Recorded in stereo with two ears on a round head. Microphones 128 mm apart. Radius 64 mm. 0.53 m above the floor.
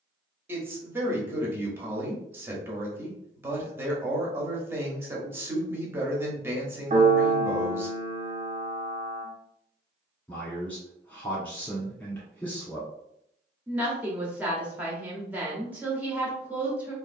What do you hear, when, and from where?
0.5 s a man speaking: 15° right (ahead or behind), 0.9 m
6.9 s a piano: 45° right (ahead or behind), 1.3 m
10.3 s a man speaking: 15° left (ahead or behind), 1.6 m
13.7 s a woman speaking: 10° right (ahead or behind), 0.9 m